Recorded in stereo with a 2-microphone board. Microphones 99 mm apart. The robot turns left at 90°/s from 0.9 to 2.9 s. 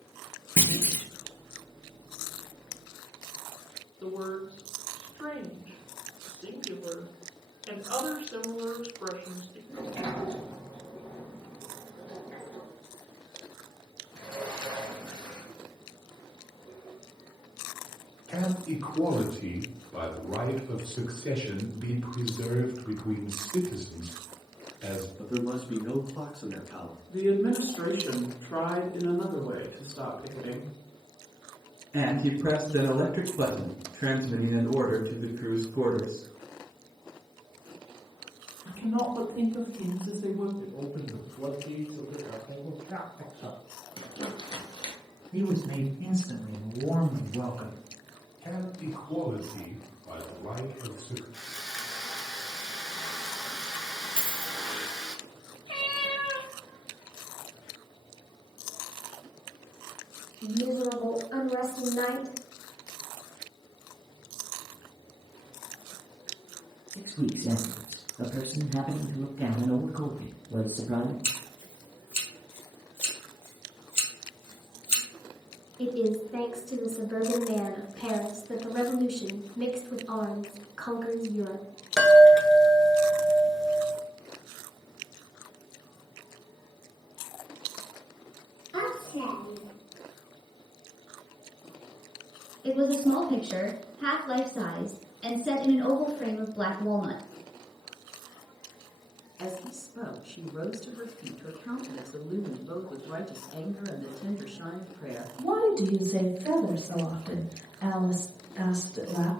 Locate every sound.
0.6 s a clunk: 25° left (ahead or behind), 0.7 m; by 1.1 s 10° left (ahead or behind), 0.7 m
4.0 s a woman speaking: 15° right (ahead or behind), 1.2 m
9.7 s a sliding door: 15° left (ahead or behind), 1.4 m
14.1 s a sliding door: 15° left (ahead or behind), 1.9 m
18.3 s a man speaking: 10° left (ahead or behind), 2.0 m
25.2 s a man speaking: 5° left (ahead or behind), 1.1 m
27.1 s a woman speaking: 25° left (ahead or behind), 1.4 m
31.9 s a man speaking: 20° right (ahead or behind), 1.8 m
38.6 s a woman speaking: 20° right (ahead or behind), 1.2 m
40.6 s a man speaking: 20° left (ahead or behind), 2.0 m
42.5 s a man speaking: 10° right (ahead or behind), 2.0 m
44.0 s crumpling: 55° left (ahead or behind), 0.7 m
45.3 s a man speaking: 20° right (ahead or behind), 1.7 m
48.4 s a man speaking: 20° left (ahead or behind), 2 m
51.3 s sawing: 5° right (ahead or behind), 0.6 m
54.2 s a dropped coin: 75° left (ahead or behind), 1.1 m
55.7 s a cat meowing: 50° left (ahead or behind), 1.2 m
60.4 s a woman speaking: 40° left (ahead or behind), 1.3 m
66.9 s a man speaking: 15° right (ahead or behind), 2 m
71.2 s scissors: 10° right (ahead or behind), 2.5 m
75.8 s a woman speaking: 5° right (ahead or behind), 1.1 m
82.0 s a chime: 5° left (ahead or behind), 0.6 m
88.7 s a child speaking: 45° left (ahead or behind), 1.2 m
92.6 s a woman speaking: 10° left (ahead or behind), 1.8 m
99.4 s a woman speaking: centre (ahead or behind), 1.0 m
105.4 s a woman speaking: 10° right (ahead or behind), 2 m